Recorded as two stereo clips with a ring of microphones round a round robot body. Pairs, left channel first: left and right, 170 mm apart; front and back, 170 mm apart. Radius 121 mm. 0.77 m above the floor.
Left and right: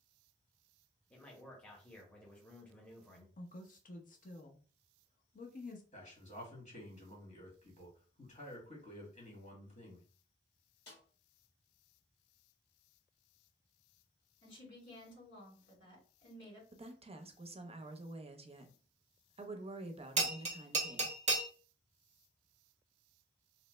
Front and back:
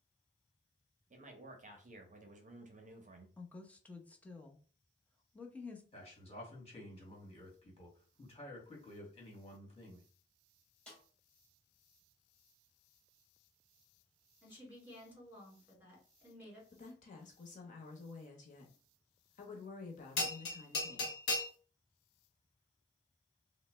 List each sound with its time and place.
1.1 s a man speaking: 170° left, 0.6 m
3.4 s a woman speaking: 80° left, 0.7 m
5.9 s a man speaking: 50° left, 1.7 m
10.9 s a snare drum: 85° left, 2 m
14.4 s a woman speaking: 100° left, 2 m
16.7 s a woman speaking: 40° right, 0.6 m
20.2 s a bell: 40° right, 0.9 m